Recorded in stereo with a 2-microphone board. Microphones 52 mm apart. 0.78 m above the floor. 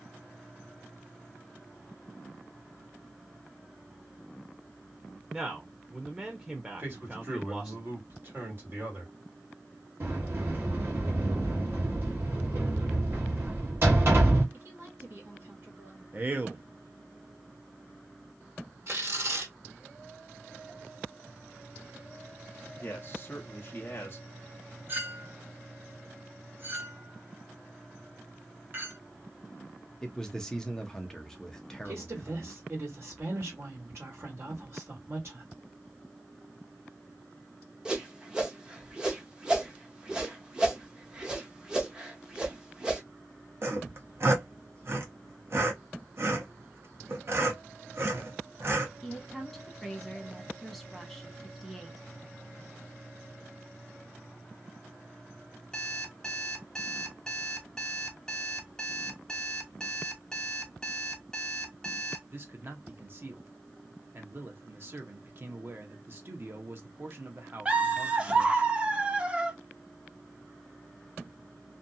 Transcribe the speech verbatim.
Now, when the man came back, Face he found he had lost... the loop turned to the other. If you like to be uncomfortable... Hail! Yes, certainly she has. It was the season of hunters with terrible... Taste of this. It is a Spanish wine which our friend Athos thought much of. He had come to the Fraser in that first rush of fifty-eight. This could not be concealed, and Lilith and the servant became aware that the studio was the portion of the house in Haunted.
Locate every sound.
5.3 s a man speaking: 20° right (ahead or behind), 0.6 m
6.8 s a man speaking: 45° right (ahead or behind), 1.7 m
10.0 s a sliding door: 50° right (ahead or behind), 1.5 m
14.5 s a woman speaking: 50° right (ahead or behind), 1.9 m
16.1 s a man speaking: 35° right (ahead or behind), 0.5 m
18.9 s tearing paper: 60° right (ahead or behind), 1.6 m
22.8 s a man speaking: 45° left (ahead or behind), 0.7 m
24.9 s a clink: 40° right (ahead or behind), 1.0 m
30.0 s a man speaking: 10° left (ahead or behind), 0.6 m
31.9 s a woman speaking: 55° right (ahead or behind), 1.6 m
37.9 s a whoosh: 15° right (ahead or behind), 0.7 m
43.6 s sawing: 50° right (ahead or behind), 0.8 m
49.0 s a woman speaking: 5° left (ahead or behind), 0.8 m
55.7 s an alarm clock: 10° left (ahead or behind), 1.1 m
62.3 s a man speaking: 45° right (ahead or behind), 0.8 m
67.7 s laughter: 25° right (ahead or behind), 0.6 m